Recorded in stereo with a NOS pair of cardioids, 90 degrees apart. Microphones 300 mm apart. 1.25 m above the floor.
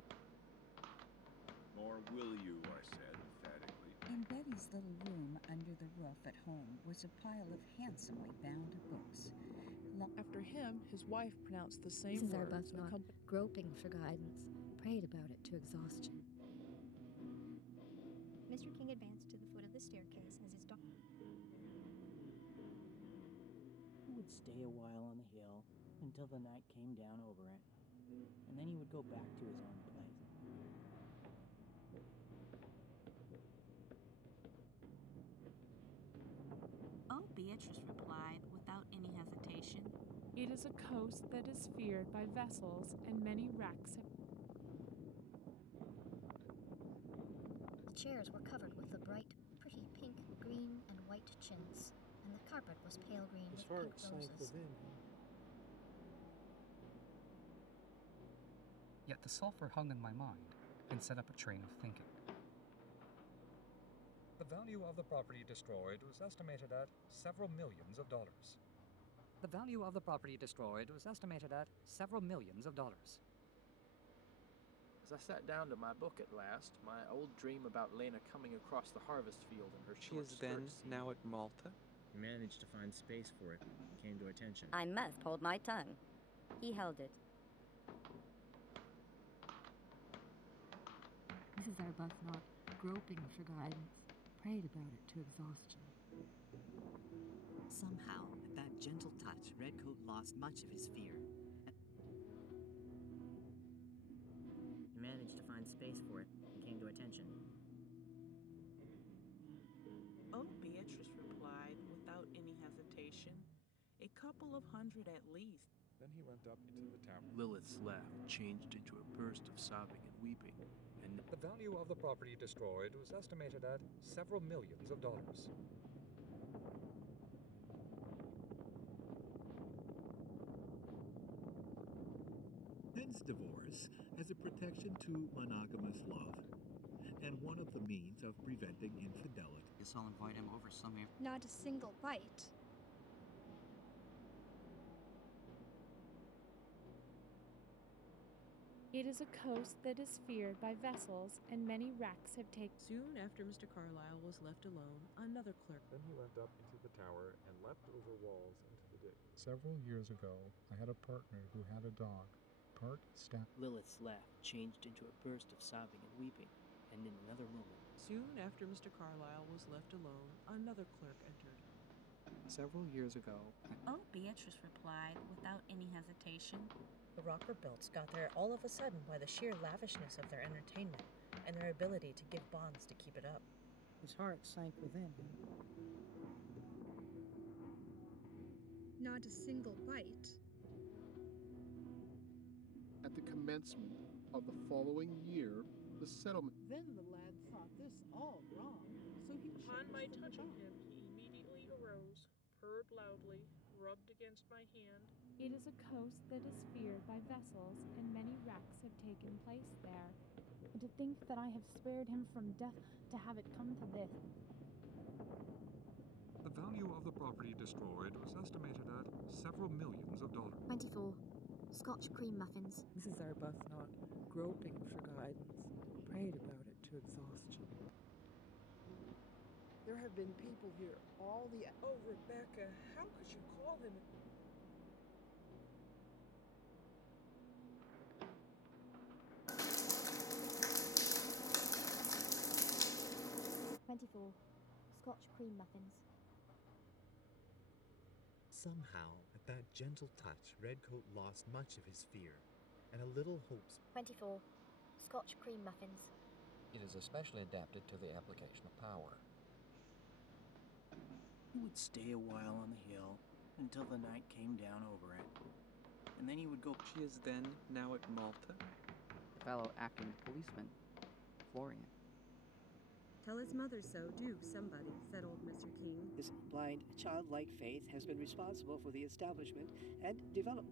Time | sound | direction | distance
1.7 | a man speaking | 50° left | ?
4.1 | a woman speaking | 30° left | ?
10.2 | a woman speaking | 30° left | ?
12.1 | a woman speaking | 55° left | ?
18.5 | a woman speaking | 65° right | ?
24.1 | a man speaking | 20° left | ?
37.1 | a woman speaking | 65° right | ?
40.4 | a woman speaking | 65° right | ?
47.9 | a woman speaking | 55° left | ?
53.5 | a man speaking | 30° right | ?
59.1 | a man speaking | 60° right | ?
64.4 | a man speaking | 40° left | ?
69.4 | a man speaking | 55° right | ?
75.0 | a man speaking | 70° right | ?
80.0 | a man speaking | straight ahead | ?
82.1 | a man speaking | 35° right | ?
84.7 | a woman speaking | 5° left | ?
91.6 | a woman speaking | 5° right | ?
97.7 | a man speaking | 55° left | ?
104.9 | a man speaking | 5° right | ?
110.3 | a woman speaking | 65° left | ?
116.0 | a man speaking | 35° right | ?
117.3 | a man speaking | 65° right | ?
121.3 | a man speaking | 40° right | ?
132.9 | a man speaking | 25° left | ?
139.8 | a man speaking | 65° left | ?
141.2 | a woman speaking | straight ahead | ?
148.9 | a woman speaking | 25° right | ?
152.8 | a woman speaking | 40° left | ?
155.9 | a man speaking | 60° right | ?
159.4 | a man speaking | 50° right | ?
163.6 | a man speaking | 20° left | ?
168.0 | a woman speaking | 70° right | ?
172.5 | a man speaking | 65° right | ?
173.9 | a woman speaking | 50° right | ?
177.2 | a woman speaking | 30° right | ?
184.0 | a man speaking | 40° right | ?
189.0 | a woman speaking | 30° right | ?
193.0 | a man speaking | 65° right | ?
196.6 | a woman speaking | 25° left | ?
199.6 | a woman speaking | 40° left | ?
205.4 | a woman speaking | 55° left | ?
210.7 | a woman speaking | 15° right | ?
216.4 | a man speaking | 60° right | ?
220.7 | a woman speaking | 10° left | ?
222.9 | a woman speaking | 5° left | ?
229.9 | a woman speaking | 30° left | ?
231.8 | a woman speaking | 35° left | ?
239.5 | dripping | 10° left | ?
243.9 | a woman speaking | 20° left | ?
248.5 | a man speaking | 40° left | ?
253.9 | a woman speaking | 5° left | ?
256.7 | a man speaking | 15° right | ?
261.5 | a man speaking | 65° left | ?
266.9 | a man speaking | 55° right | ?
269.4 | a man speaking | 5° left | ?
273.2 | a woman speaking | 10° left | ?
276.2 | a man speaking | 25° right | ?